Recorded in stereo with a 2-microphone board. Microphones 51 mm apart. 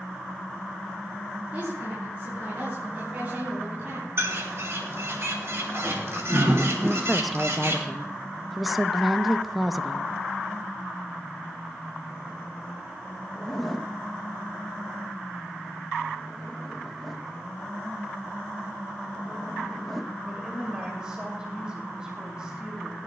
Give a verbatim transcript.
This product supplied us with the fresh air of attack. At first I had doubted him. He was so blandly plausible.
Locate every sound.
1.5 s a woman speaking: 30° right (ahead or behind), 8 m
4.2 s a bird: 60° right (ahead or behind), 3 m
6.8 s a woman speaking: centre (ahead or behind), 0.7 m
13.3 s a zipper: centre (ahead or behind), 0.7 m
20.2 s a woman speaking: 20° right (ahead or behind), 2.5 m